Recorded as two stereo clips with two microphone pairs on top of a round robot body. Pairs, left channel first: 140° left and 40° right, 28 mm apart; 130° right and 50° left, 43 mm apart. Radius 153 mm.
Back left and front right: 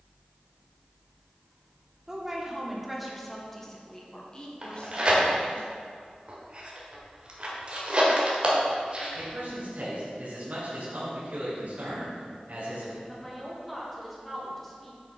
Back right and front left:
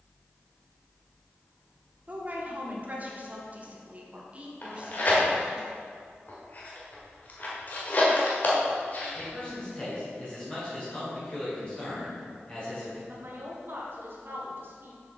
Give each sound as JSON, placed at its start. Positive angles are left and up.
{"t": 2.1, "sound": "a woman speaking", "azimuth_deg": 25, "distance_m": 1.8}
{"t": 4.6, "sound": "tearing paper", "azimuth_deg": -85, "distance_m": 1.7}
{"t": 9.2, "sound": "a man speaking", "azimuth_deg": -65, "distance_m": 2.0}
{"t": 13.1, "sound": "a woman speaking", "azimuth_deg": 60, "distance_m": 2.5}